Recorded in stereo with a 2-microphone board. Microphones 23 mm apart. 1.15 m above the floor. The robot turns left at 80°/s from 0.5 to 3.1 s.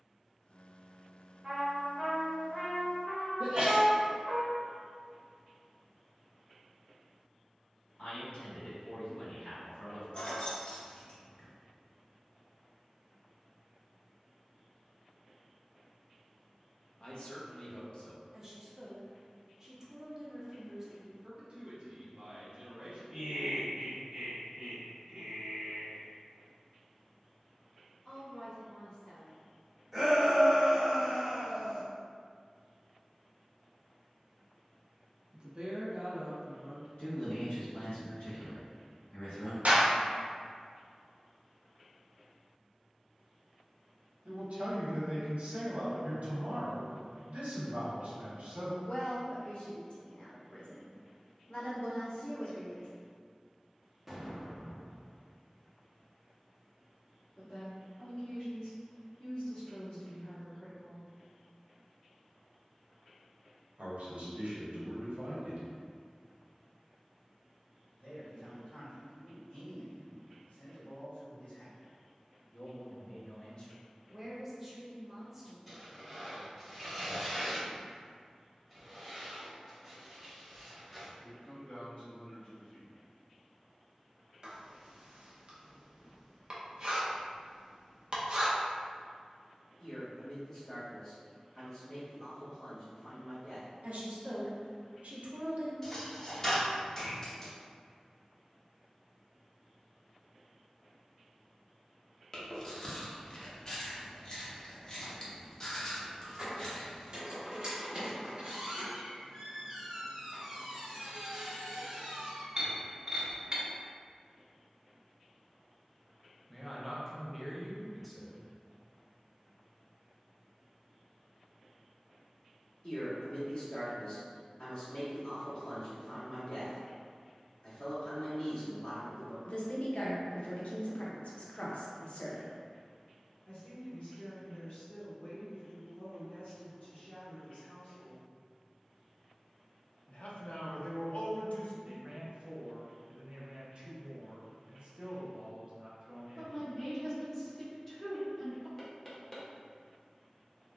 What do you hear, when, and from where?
1.4 s a trumpet: 155° right, 1.2 m; by 4.4 s 75° left, 1.2 m
3.4 s a sneeze: 50° right (ahead or behind), 0.5 m
8.0 s a man speaking: 70° left (ahead or behind), 1.1 m
10.1 s keys jangling: 50° left (ahead or behind), 0.7 m
17.0 s a man speaking: 40° left (ahead or behind), 0.6 m
18.3 s a woman speaking: 20° right (ahead or behind), 0.6 m
21.1 s a man speaking: 50° right (ahead or behind), 0.9 m
23.1 s laughter: 45° right (ahead or behind), 1.0 m
28.1 s a woman speaking: 50° left (ahead or behind), 1.6 m
29.9 s a shout: 10° right (ahead or behind), 1.2 m
35.3 s a woman speaking: 45° right (ahead or behind), 0.9 m
37.0 s a man speaking: 80° left, 1.3 m
39.6 s a clap: 80° right, 0.8 m
44.2 s a man speaking: 85° right, 1.1 m
48.8 s a woman speaking: 65° left (ahead or behind), 1.6 m
54.1 s an explosion: 5° right (ahead or behind), 0.6 m
57.4 s a woman speaking: 45° left (ahead or behind), 1.5 m
63.8 s a man speaking: 85° right, 0.9 m
68.0 s a man speaking: 60° left (ahead or behind), 1.8 m
72.5 s a man speaking: 35° left (ahead or behind), 0.8 m
74.1 s a woman speaking: 5° right (ahead or behind), 0.9 m
75.7 s tearing paper: centre (ahead or behind), 1.0 m
81.2 s a man speaking: 55° left (ahead or behind), 1.5 m
84.4 s writing: 35° right (ahead or behind), 0.6 m
89.8 s a man speaking: 25° left (ahead or behind), 0.9 m
93.8 s a woman speaking: 85° right, 0.6 m
95.8 s a dropped coin: 25° left (ahead or behind), 0.8 m
102.3 s chewing: 30° left (ahead or behind), 0.7 m
106.2 s a squeak: 40° right (ahead or behind), 0.9 m
112.6 s breaking glass: 30° right (ahead or behind), 0.9 m
116.5 s a man speaking: centre (ahead or behind), 0.6 m
122.8 s a man speaking: 50° left (ahead or behind), 1.6 m
129.4 s a woman speaking: 60° left (ahead or behind), 0.6 m
133.4 s a woman speaking: 65° left (ahead or behind), 1.1 m
140.1 s a man speaking: 65° left (ahead or behind), 0.6 m
141.8 s a man speaking: 45° right (ahead or behind), 0.8 m
146.4 s a woman speaking: 20° left (ahead or behind), 0.9 m
148.8 s knocking: 15° left (ahead or behind), 0.7 m